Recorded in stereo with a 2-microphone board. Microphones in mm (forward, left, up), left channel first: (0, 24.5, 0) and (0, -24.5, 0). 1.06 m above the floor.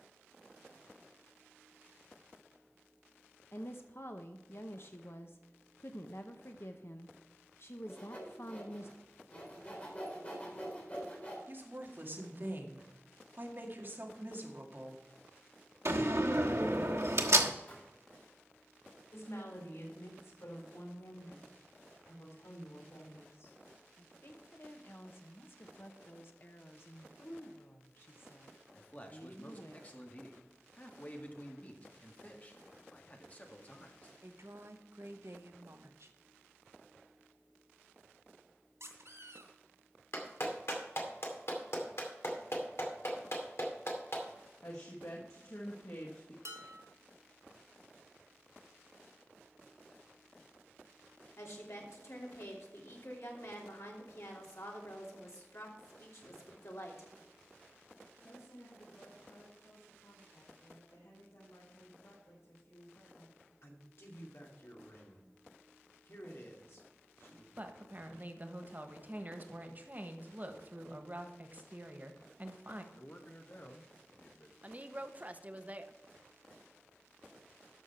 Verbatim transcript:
And Miss Polly, young as she was, couldn't never forgive him. She was that fond of Miss... He's worthless and vain. Why make yourself miserable? This malady admits but of one woman. I will tell you what that is. I think that Aunt Allison must have left those arrows in the food room, she said. The flesh was most excellent eating, halfway between meat and fish. I had it several times. A dry, gray day in March. As she bent to turn a page, the As she bent to turn a page, the eager young man behind the piano saw the rose and was struck speechless with delight. I give you back your ring. Here it is. But apparently the hotel retainers weren't trained to look through a rough exterior and find... We're working her down. A Negro trust it was there.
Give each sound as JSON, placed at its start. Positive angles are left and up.
{"t": 3.5, "sound": "a woman speaking", "side_deg": 55, "distance_m": 0.7}
{"t": 7.9, "sound": "sawing", "side_deg": 30, "distance_m": 4.0}
{"t": 11.5, "sound": "a woman speaking", "side_deg": -45, "distance_m": 2.0}
{"t": 15.8, "sound": "a door slam", "side_deg": -75, "distance_m": 1.2}
{"t": 17.7, "sound": "a pop", "side_deg": 35, "distance_m": 4.5}
{"t": 19.1, "sound": "a woman speaking", "side_deg": 70, "distance_m": 4.0}
{"t": 24.0, "sound": "a woman speaking", "side_deg": 45, "distance_m": 1.1}
{"t": 28.8, "sound": "a man speaking", "side_deg": 35, "distance_m": 1.8}
{"t": 34.2, "sound": "a woman speaking", "side_deg": -65, "distance_m": 1.1}
{"t": 38.8, "sound": "a squeak", "side_deg": -70, "distance_m": 2.5}
{"t": 40.1, "sound": "a clap", "side_deg": 55, "distance_m": 2.0}
{"t": 44.6, "sound": "a woman speaking", "side_deg": 70, "distance_m": 1.6}
{"t": 46.5, "sound": "dishes clattering", "side_deg": -80, "distance_m": 1.7}
{"t": 51.4, "sound": "a woman speaking", "side_deg": 70, "distance_m": 3.0}
{"t": 58.2, "sound": "a woman speaking", "side_deg": 75, "distance_m": 4.5}
{"t": 63.6, "sound": "a man speaking", "side_deg": 55, "distance_m": 2.5}
{"t": 67.6, "sound": "a woman speaking", "side_deg": -40, "distance_m": 1.3}
{"t": 72.9, "sound": "a man speaking", "side_deg": 35, "distance_m": 1.2}
{"t": 74.6, "sound": "a woman speaking", "side_deg": -35, "distance_m": 0.6}